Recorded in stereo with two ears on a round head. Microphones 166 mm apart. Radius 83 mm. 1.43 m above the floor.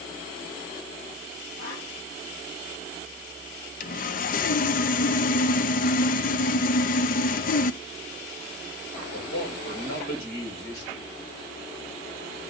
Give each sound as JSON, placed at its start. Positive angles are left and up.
{"t": 1.6, "sound": "a whoosh", "side_deg": 55, "distance_m": 2.5}
{"t": 3.8, "sound": "sawing", "side_deg": 50, "distance_m": 0.5}
{"t": 9.1, "sound": "a man speaking", "side_deg": 75, "distance_m": 6.5}